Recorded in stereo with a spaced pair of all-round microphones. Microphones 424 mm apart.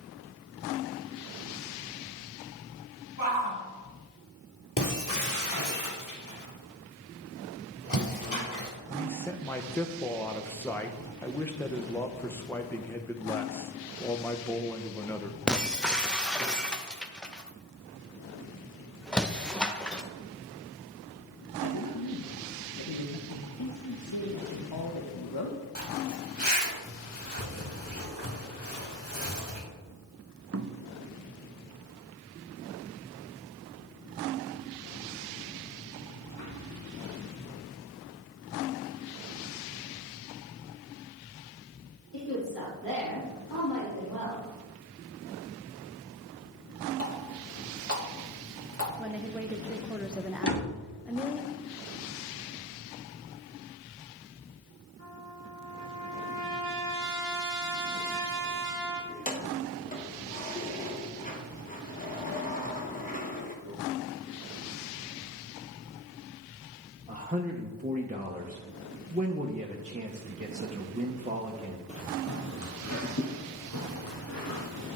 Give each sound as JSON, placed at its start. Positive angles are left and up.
{"t": 3.2, "sound": "a shout", "side_deg": 35, "distance_m": 3.5}
{"t": 4.8, "sound": "breaking glass", "side_deg": 45, "distance_m": 4.0}
{"t": 8.9, "sound": "a man speaking", "side_deg": 5, "distance_m": 0.6}
{"t": 15.5, "sound": "breaking glass", "side_deg": 0, "distance_m": 0.5}
{"t": 21.6, "sound": "a man speaking", "side_deg": 60, "distance_m": 0.9}
{"t": 25.8, "sound": "a zipper", "side_deg": 40, "distance_m": 2.5}
{"t": 30.5, "sound": "knocking", "side_deg": -35, "distance_m": 0.5}
{"t": 36.4, "sound": "an explosion", "side_deg": 60, "distance_m": 3.0}
{"t": 42.1, "sound": "a woman speaking", "side_deg": 70, "distance_m": 3.0}
{"t": 47.0, "sound": "a running tap", "side_deg": 30, "distance_m": 2.0}
{"t": 49.0, "sound": "a woman speaking", "side_deg": 0, "distance_m": 0.6}
{"t": 50.4, "sound": "a door slam", "side_deg": 65, "distance_m": 1.5}
{"t": 55.0, "sound": "a trumpet", "side_deg": 70, "distance_m": 3.5}
{"t": 59.1, "sound": "keys jangling", "side_deg": 20, "distance_m": 1.0}
{"t": 63.6, "sound": "a microwave", "side_deg": 75, "distance_m": 2.0}
{"t": 67.1, "sound": "a man speaking", "side_deg": -20, "distance_m": 0.7}
{"t": 71.9, "sound": "footsteps", "side_deg": 15, "distance_m": 1.5}